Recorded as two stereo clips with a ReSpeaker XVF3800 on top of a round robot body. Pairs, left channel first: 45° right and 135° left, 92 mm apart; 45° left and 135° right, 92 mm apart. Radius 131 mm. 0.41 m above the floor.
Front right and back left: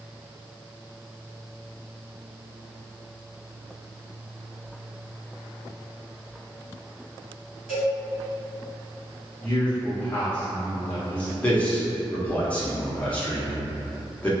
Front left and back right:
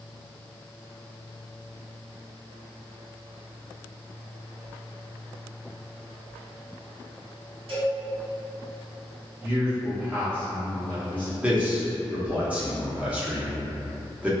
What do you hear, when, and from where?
7.7 s a cowbell: 145° right, 1.2 m
9.4 s a man speaking: 85° right, 1.1 m
11.4 s a man speaking: 85° right, 1.1 m